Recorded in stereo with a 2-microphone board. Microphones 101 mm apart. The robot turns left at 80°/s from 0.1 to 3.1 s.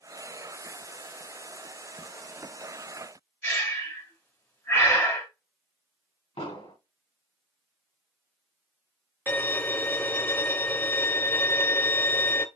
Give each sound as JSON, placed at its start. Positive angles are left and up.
{"t": 3.4, "sound": "breathing", "side_deg": 25, "distance_m": 1.9}
{"t": 6.4, "sound": "an explosion", "side_deg": 70, "distance_m": 2.5}
{"t": 9.3, "sound": "a violin", "side_deg": 20, "distance_m": 0.7}